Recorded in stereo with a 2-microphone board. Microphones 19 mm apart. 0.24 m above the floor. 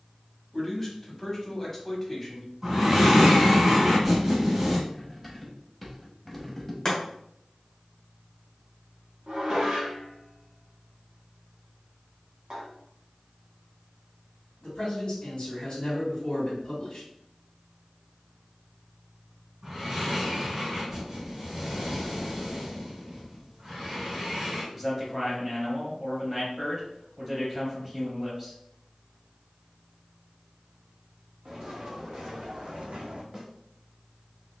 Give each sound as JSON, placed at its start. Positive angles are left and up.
{"t": 0.5, "sound": "a man speaking", "side_deg": 10, "distance_m": 1.1}
{"t": 2.6, "sound": "breathing", "side_deg": -20, "distance_m": 1.2}
{"t": 4.9, "sound": "cutlery clinking", "side_deg": 5, "distance_m": 0.7}
{"t": 6.8, "sound": "chopping", "side_deg": 20, "distance_m": 1.5}
{"t": 9.3, "sound": "dishes clattering", "side_deg": -50, "distance_m": 1.2}
{"t": 14.6, "sound": "a man speaking", "side_deg": 40, "distance_m": 2.0}
{"t": 19.6, "sound": "breathing", "side_deg": -30, "distance_m": 1.5}
{"t": 24.7, "sound": "a man speaking", "side_deg": -10, "distance_m": 1.5}
{"t": 31.4, "sound": "footsteps", "side_deg": -55, "distance_m": 1.9}
{"t": 33.3, "sound": "a snare drum", "side_deg": -25, "distance_m": 1.1}